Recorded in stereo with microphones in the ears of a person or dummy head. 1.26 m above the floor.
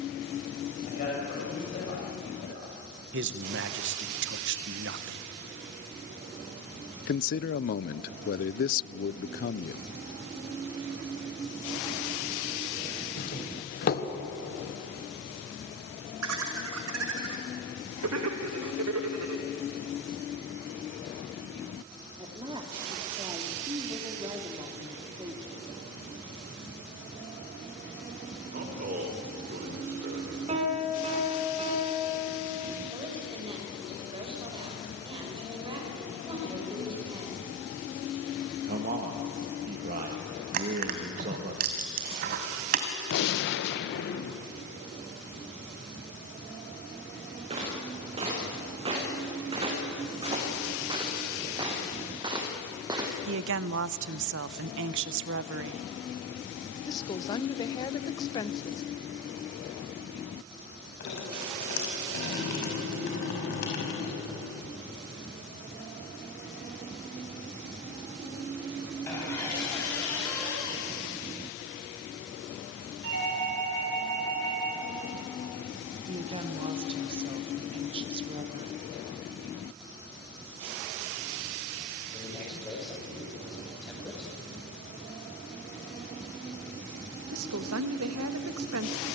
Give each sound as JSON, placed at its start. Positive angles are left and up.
{"t": 0.9, "sound": "a man speaking", "side_deg": 45, "distance_m": 5.5}
{"t": 3.1, "sound": "a man speaking", "side_deg": -55, "distance_m": 1.2}
{"t": 7.1, "sound": "a man speaking", "side_deg": 50, "distance_m": 0.6}
{"t": 13.2, "sound": "a doorbell", "side_deg": 45, "distance_m": 1.5}
{"t": 16.2, "sound": "laughter", "side_deg": -80, "distance_m": 1.5}
{"t": 22.2, "sound": "a woman speaking", "side_deg": -25, "distance_m": 2.0}
{"t": 28.5, "sound": "a man speaking", "side_deg": -45, "distance_m": 3.5}
{"t": 30.5, "sound": "a piano", "side_deg": -35, "distance_m": 3.5}
{"t": 32.9, "sound": "a woman speaking", "side_deg": -25, "distance_m": 5.5}
{"t": 38.6, "sound": "a man speaking", "side_deg": -45, "distance_m": 1.5}
{"t": 40.5, "sound": "crushing", "side_deg": -40, "distance_m": 1.8}
{"t": 43.1, "sound": "a gunshot", "side_deg": 65, "distance_m": 0.9}
{"t": 47.5, "sound": "footsteps", "side_deg": -30, "distance_m": 6.0}
{"t": 53.3, "sound": "a woman speaking", "side_deg": -65, "distance_m": 0.7}
{"t": 56.9, "sound": "a woman speaking", "side_deg": 20, "distance_m": 0.8}
{"t": 61.0, "sound": "dripping", "side_deg": 60, "distance_m": 5.5}
{"t": 69.0, "sound": "a squeak", "side_deg": 15, "distance_m": 6.5}
{"t": 73.0, "sound": "a doorbell", "side_deg": -65, "distance_m": 9.0}
{"t": 76.1, "sound": "a woman speaking", "side_deg": -30, "distance_m": 1.2}
{"t": 82.1, "sound": "a man speaking", "side_deg": 15, "distance_m": 5.0}
{"t": 87.3, "sound": "a woman speaking", "side_deg": -85, "distance_m": 1.3}